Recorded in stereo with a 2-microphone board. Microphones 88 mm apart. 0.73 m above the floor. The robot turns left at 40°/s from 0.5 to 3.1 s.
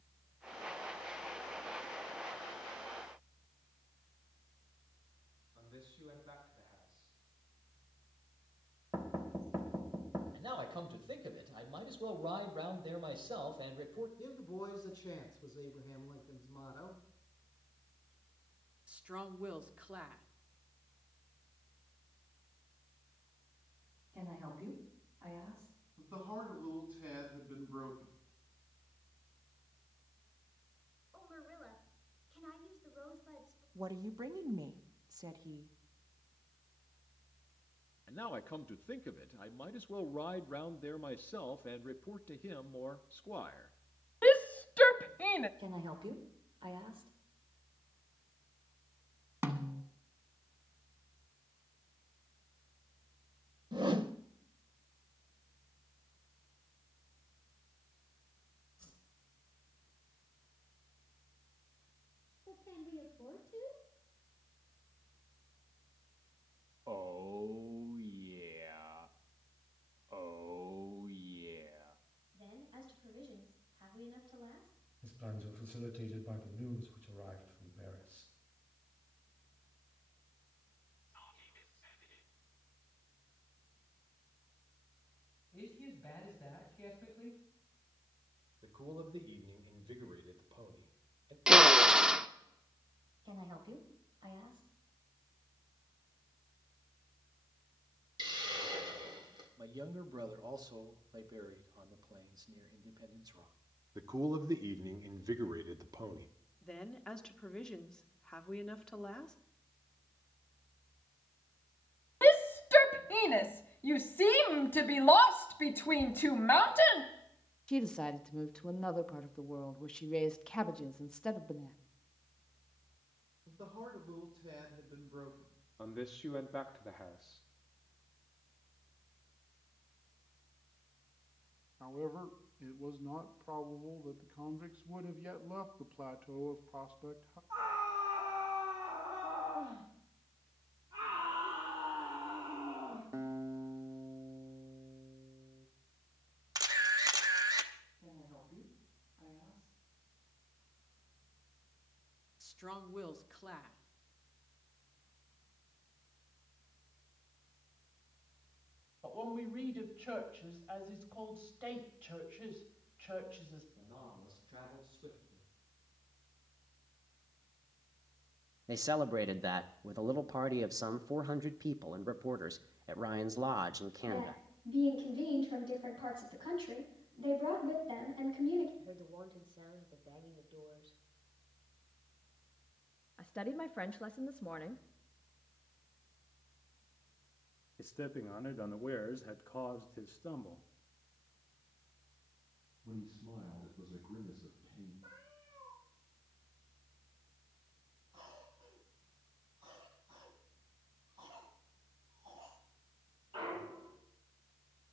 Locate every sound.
5.5 s a man speaking: 75° right (ahead or behind), 8.5 m
8.9 s knocking: 30° right (ahead or behind), 2.5 m
10.3 s a man speaking: 70° right (ahead or behind), 3 m
14.2 s a man speaking: 35° left (ahead or behind), 2 m
18.9 s a woman speaking: 15° right (ahead or behind), 1.3 m
24.1 s a woman speaking: 40° right (ahead or behind), 5 m
26.0 s a man speaking: 20° right (ahead or behind), 7.5 m
31.1 s a woman speaking: 5° right (ahead or behind), 3 m
33.8 s a woman speaking: 45° right (ahead or behind), 1.0 m
38.1 s a man speaking: 20° left (ahead or behind), 0.6 m
44.2 s a shout: 15° left (ahead or behind), 0.5 m
45.6 s a woman speaking: 75° right (ahead or behind), 2.5 m
49.4 s a snare drum: 25° right (ahead or behind), 1.3 m
53.7 s a whoosh: 65° right (ahead or behind), 0.8 m
58.8 s a whoosh: 15° left (ahead or behind), 4 m
62.5 s a woman speaking: 35° left (ahead or behind), 3 m
66.9 s a man speaking: 45° right (ahead or behind), 0.8 m
72.3 s a woman speaking: 80° right, 6 m
75.0 s a man speaking: 25° right (ahead or behind), 4 m
81.1 s whispering: 20° left (ahead or behind), 1.9 m
85.5 s a man speaking: 15° left (ahead or behind), 5.5 m
88.6 s a man speaking: 75° right (ahead or behind), 2.5 m
91.5 s a drill: 10° right (ahead or behind), 0.5 m
93.2 s a woman speaking: 65° right (ahead or behind), 3 m
98.2 s a hiss: 65° right (ahead or behind), 2.5 m
99.6 s a man speaking: 50° right (ahead or behind), 1.4 m
104.0 s a man speaking: 45° right (ahead or behind), 1.0 m
106.6 s a woman speaking: 10° left (ahead or behind), 1.2 m
112.2 s a shout: 25° left (ahead or behind), 1.1 m
117.7 s a woman speaking: 10° left (ahead or behind), 0.9 m
123.5 s a man speaking: 75° right (ahead or behind), 2.5 m
125.8 s a man speaking: centre (ahead or behind), 0.8 m
131.8 s a man speaking: 15° right (ahead or behind), 1.1 m
137.5 s a scream: 55° right (ahead or behind), 2.5 m
143.1 s a guitar: 30° right (ahead or behind), 0.6 m
146.6 s a camera shutter: 45° right (ahead or behind), 0.8 m
148.0 s a woman speaking: 20° right (ahead or behind), 8.5 m
152.4 s a woman speaking: centre (ahead or behind), 1.0 m
159.0 s a woman speaking: 20° right (ahead or behind), 4 m
163.8 s a man speaking: 85° right, 9.5 m
168.7 s a man speaking: 45° right (ahead or behind), 0.7 m
174.1 s a woman speaking: 80° right, 7 m
178.8 s a woman speaking: 75° right (ahead or behind), 2.5 m
183.2 s a woman speaking: 15° left (ahead or behind), 0.6 m
187.8 s a man speaking: 25° left (ahead or behind), 0.7 m
192.8 s a man speaking: 80° right, 6 m
195.0 s a cat meowing: 80° right, 5.5 m
198.1 s a cough: 85° right, 5.5 m
203.3 s a clunk: 80° right, 8 m